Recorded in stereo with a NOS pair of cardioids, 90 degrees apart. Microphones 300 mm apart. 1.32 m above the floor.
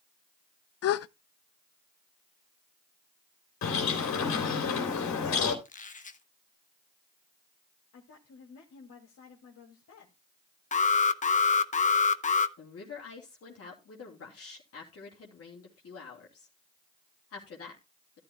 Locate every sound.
0.8 s a gasp: 55° left, 0.6 m
3.6 s a bird: 65° left, 3 m
5.7 s a squeak: 25° left, 1.3 m
7.9 s a woman speaking: 60° left, 2.5 m
10.7 s an alarm: 25° left, 0.7 m
12.6 s a woman speaking: 50° left, 3 m